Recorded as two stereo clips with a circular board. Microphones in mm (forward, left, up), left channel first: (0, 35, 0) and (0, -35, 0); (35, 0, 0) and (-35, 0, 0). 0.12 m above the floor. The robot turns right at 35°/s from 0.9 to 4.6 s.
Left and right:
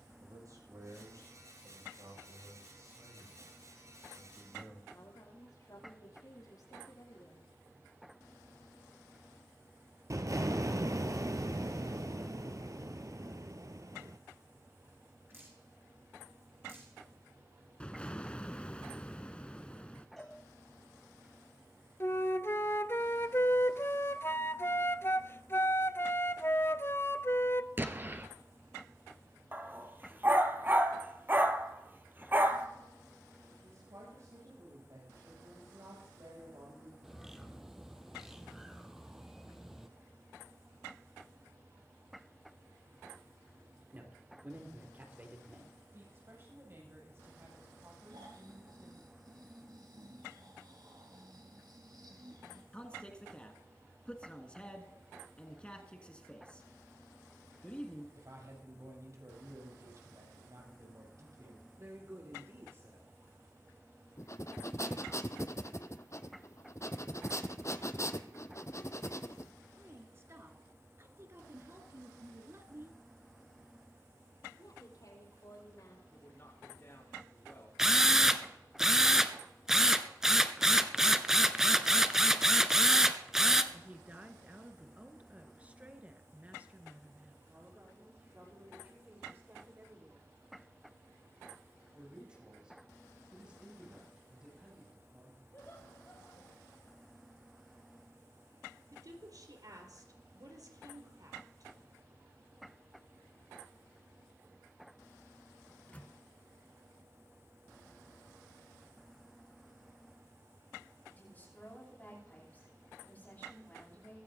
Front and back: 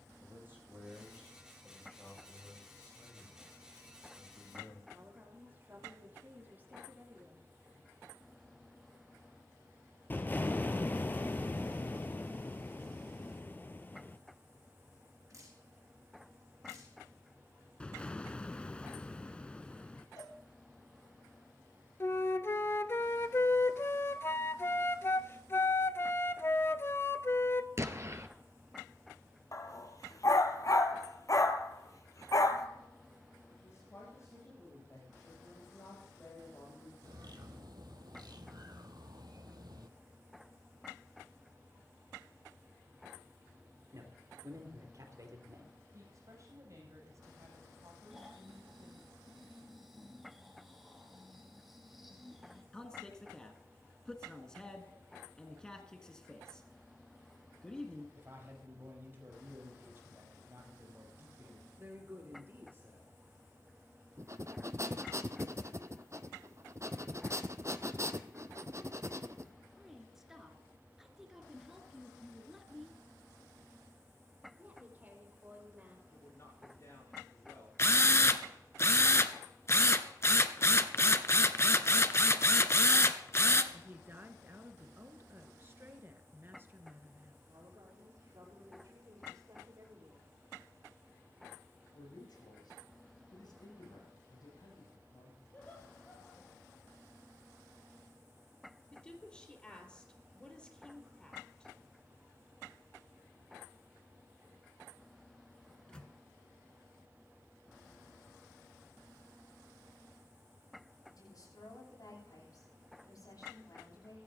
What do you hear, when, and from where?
0.2 s a man speaking: 120° right, 8 m; by 4.8 s 10° left, 8 m
4.9 s a woman speaking: 115° left, 4.5 m
10.1 s an explosion: 60° right, 0.9 m
15.3 s dripping: 145° right, 4.5 m
17.8 s an explosion: 45° left, 0.6 m
20.2 s a cowbell: 5° left, 7 m
22.0 s a flute: 45° left, 0.5 m
27.8 s an explosion: 140° right, 1.0 m
29.5 s a dog barking: 30° right, 1.1 m
33.5 s a woman speaking: 60° right, 9.5 m
37.0 s a bird: 175° right, 1.3 m
43.9 s a man speaking: 150° right, 3.5 m
45.9 s a woman speaking: 140° right, 8 m
48.1 s snoring: 95° right, 3.5 m
52.7 s a man speaking: 55° left, 1.6 m
58.1 s a man speaking: 125° right, 5.5 m
61.8 s a man speaking: 130° right, 3 m
64.2 s breathing: 135° left, 0.8 m
69.8 s a woman speaking: 100° right, 2 m
74.6 s a woman speaking: 115° left, 4.5 m
76.1 s a man speaking: 40° left, 6 m
77.8 s a drill: 10° right, 0.9 m
83.7 s a woman speaking: 145° right, 1.6 m
87.5 s a woman speaking: 145° right, 6 m
91.9 s a man speaking: 10° right, 7.5 m
95.5 s laughter: 50° left, 2.5 m
98.9 s a woman speaking: 75° right, 4 m
105.7 s a microwave: 60° left, 1.5 m
111.1 s a woman speaking: 25° left, 10 m